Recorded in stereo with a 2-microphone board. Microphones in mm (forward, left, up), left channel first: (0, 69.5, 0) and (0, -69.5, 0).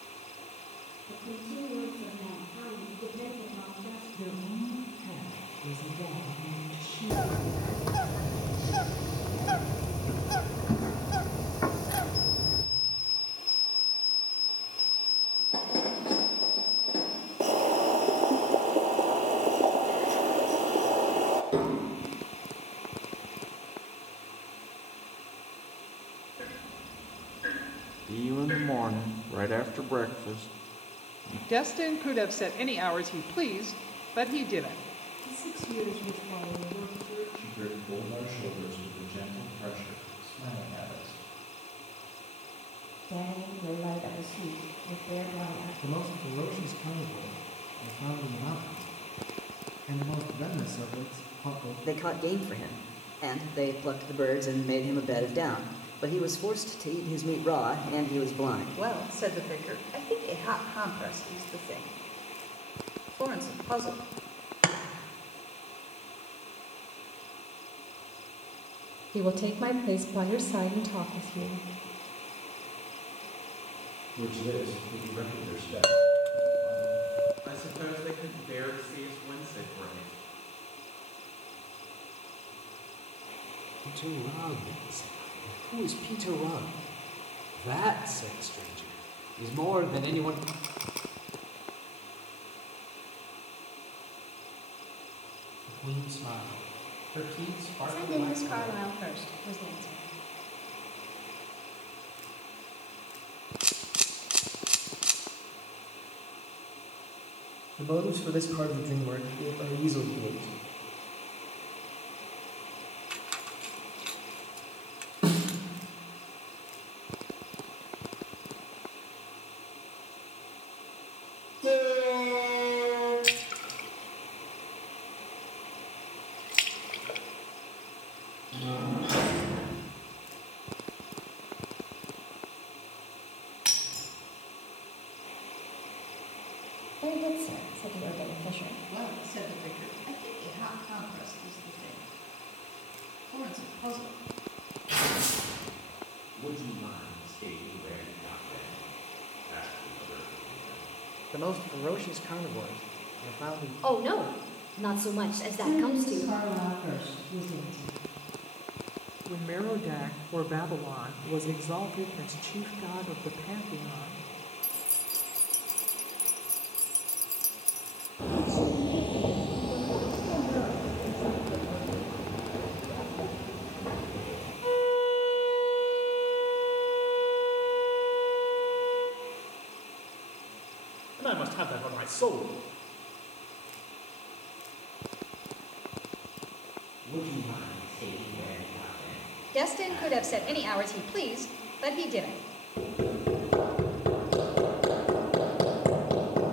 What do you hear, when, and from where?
1.1 s a woman speaking: 60° right (ahead or behind), 6 m; by 4.0 s 70° right (ahead or behind), 7.5 m
4.2 s a woman speaking: 30° left (ahead or behind), 7 m
7.1 s a bird: 30° left (ahead or behind), 0.7 m
12.1 s an alarm clock: 35° left (ahead or behind), 4 m
17.4 s boiling: 70° right (ahead or behind), 0.9 m
21.5 s dishes clattering: 40° right (ahead or behind), 4 m
26.4 s ticking: 30° left (ahead or behind), 7 m
28.1 s a man speaking: 5° right (ahead or behind), 1.0 m
31.5 s a woman speaking: 10° left (ahead or behind), 0.8 m
35.2 s a woman speaking: 65° left (ahead or behind), 3 m
37.3 s a man speaking: 30° right (ahead or behind), 8.5 m
43.1 s a woman speaking: 35° left (ahead or behind), 2.5 m
45.8 s a man speaking: 75° left (ahead or behind), 3 m
51.8 s a man speaking: 25° left (ahead or behind), 1.4 m
58.8 s a woman speaking: 15° right (ahead or behind), 1.9 m
64.6 s chopping: 80° right, 1.0 m
69.1 s a woman speaking: 35° right (ahead or behind), 1.5 m
74.2 s a man speaking: 30° right (ahead or behind), 6.5 m
75.8 s a chime: 40° left (ahead or behind), 0.6 m
77.4 s a woman speaking: 20° right (ahead or behind), 6.5 m
83.8 s a man speaking: 40° right (ahead or behind), 1.6 m
90.5 s a camera shutter: 10° right (ahead or behind), 1.6 m
95.7 s a man speaking: 50° right (ahead or behind), 3.5 m
97.9 s a woman speaking: 5° left (ahead or behind), 3 m
103.6 s a camera shutter: 10° right (ahead or behind), 1.1 m
107.8 s a man speaking: 20° right (ahead or behind), 2.5 m
113.1 s a squeak: 5° right (ahead or behind), 0.5 m
115.2 s a snare drum: 40° right (ahead or behind), 6.5 m
121.6 s a shout: 60° right (ahead or behind), 5.5 m
123.2 s a splash: 75° left (ahead or behind), 0.6 m
128.5 s a door slam: 40° right (ahead or behind), 8.5 m
133.7 s breaking glass: 5° right (ahead or behind), 6 m
137.0 s a woman speaking: 40° left (ahead or behind), 2.5 m
138.9 s a woman speaking: 75° right (ahead or behind), 3 m
144.9 s tearing paper: 75° right (ahead or behind), 7.5 m
146.3 s a man speaking: 30° right (ahead or behind), 10 m
151.3 s a man speaking: 5° left (ahead or behind), 1.5 m
153.8 s a woman speaking: 10° left (ahead or behind), 1.9 m
155.6 s a woman speaking: 60° right (ahead or behind), 3 m
159.3 s a woman speaking: 20° right (ahead or behind), 1.3 m
164.6 s keys jangling: 25° left (ahead or behind), 0.6 m
168.2 s footsteps: 10° left (ahead or behind), 0.8 m; by 174.5 s 20° left (ahead or behind), 4.5 m
174.6 s a violin: 55° left (ahead or behind), 1.3 m
181.2 s a man speaking: 50° left (ahead or behind), 2 m
187.1 s a man speaking: 65° right (ahead or behind), 4 m
189.5 s a woman speaking: 5° left (ahead or behind), 1.6 m
192.8 s hammering: 85° left, 5 m